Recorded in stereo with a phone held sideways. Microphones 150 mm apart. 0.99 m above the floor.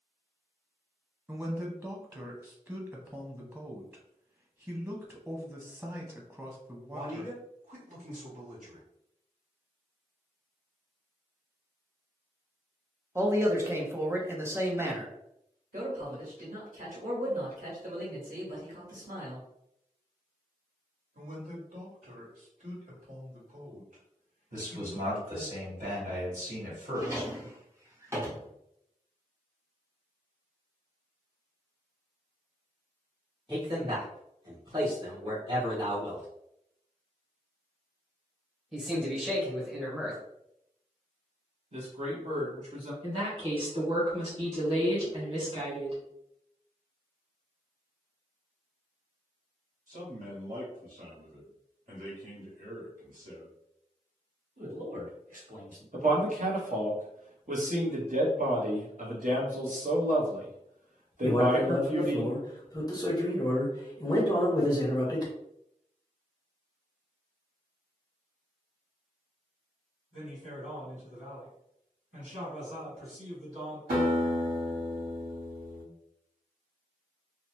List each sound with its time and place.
1.3 s a man speaking: 15° right (ahead or behind), 0.7 m
6.9 s a man speaking: 60° right (ahead or behind), 1.6 m
13.2 s a man speaking: 15° right (ahead or behind), 0.6 m
15.7 s a man speaking: 70° right (ahead or behind), 1.4 m
21.1 s a man speaking: 70° right (ahead or behind), 1.4 m
24.5 s a man speaking: 75° right (ahead or behind), 1.6 m
26.9 s a drawer: 20° right (ahead or behind), 0.7 m
33.5 s a man speaking: 30° right (ahead or behind), 0.9 m
38.7 s a man speaking: 5° right (ahead or behind), 0.8 m
41.7 s a man speaking: 50° right (ahead or behind), 0.9 m
43.0 s a woman speaking: 40° right (ahead or behind), 1.3 m
49.9 s a man speaking: 65° right (ahead or behind), 1.4 m
54.6 s a man speaking: 75° right (ahead or behind), 1.3 m
55.9 s a man speaking: 65° right (ahead or behind), 0.9 m
61.2 s a man speaking: 25° left (ahead or behind), 0.8 m
70.1 s a man speaking: 55° right (ahead or behind), 1.8 m
73.9 s a guitar: 70° right (ahead or behind), 1.7 m